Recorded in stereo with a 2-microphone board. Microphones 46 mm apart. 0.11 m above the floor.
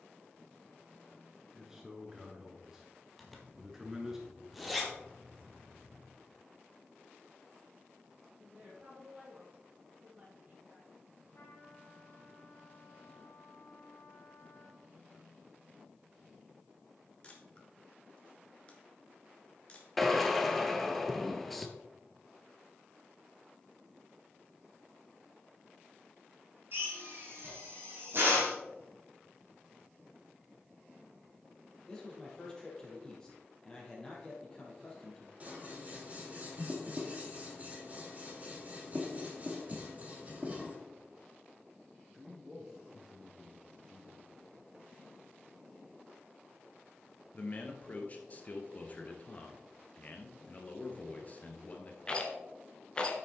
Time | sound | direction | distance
1.5 | a man speaking | 10° right (ahead or behind) | 1.1 m
3.2 | a zipper | centre (ahead or behind) | 1.7 m
8.4 | a woman speaking | 40° right (ahead or behind) | 4.5 m
11.3 | a trumpet | 60° left (ahead or behind) | 3 m
17.2 | a camera shutter | 25° left (ahead or behind) | 1.8 m
20.0 | a drill | 5° left (ahead or behind) | 0.8 m
26.7 | a drill | 55° right (ahead or behind) | 3.5 m
31.9 | a man speaking | 20° left (ahead or behind) | 3 m
35.4 | scissors | 35° right (ahead or behind) | 2.5 m
42.1 | a man speaking | 5° right (ahead or behind) | 1.7 m
47.3 | a man speaking | 35° left (ahead or behind) | 1.5 m
52.1 | a rattle | 20° left (ahead or behind) | 1.3 m